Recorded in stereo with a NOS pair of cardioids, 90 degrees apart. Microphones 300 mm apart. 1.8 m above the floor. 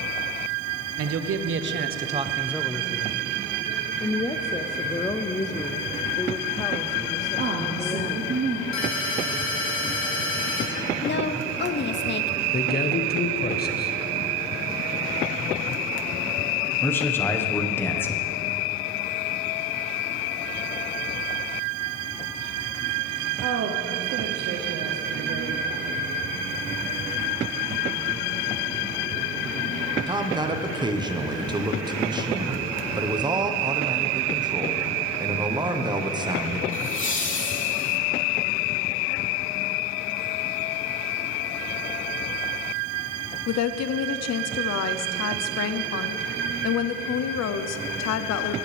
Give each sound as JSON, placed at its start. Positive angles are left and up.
{"t": 1.0, "sound": "a man speaking", "azimuth_deg": -60, "distance_m": 1.3}
{"t": 4.0, "sound": "a woman speaking", "azimuth_deg": 15, "distance_m": 0.6}
{"t": 7.4, "sound": "a woman speaking", "azimuth_deg": -35, "distance_m": 1.1}
{"t": 8.7, "sound": "a ringtone", "azimuth_deg": 50, "distance_m": 3.0}
{"t": 11.0, "sound": "a woman speaking", "azimuth_deg": 40, "distance_m": 0.9}
{"t": 12.5, "sound": "a man speaking", "azimuth_deg": 35, "distance_m": 1.6}
{"t": 16.8, "sound": "a man speaking", "azimuth_deg": 10, "distance_m": 1.4}
{"t": 23.4, "sound": "a woman speaking", "azimuth_deg": -60, "distance_m": 1.0}
{"t": 30.1, "sound": "a man speaking", "azimuth_deg": -15, "distance_m": 1.2}
{"t": 36.7, "sound": "laughter", "azimuth_deg": 45, "distance_m": 3.0}
{"t": 43.5, "sound": "a woman speaking", "azimuth_deg": 65, "distance_m": 0.9}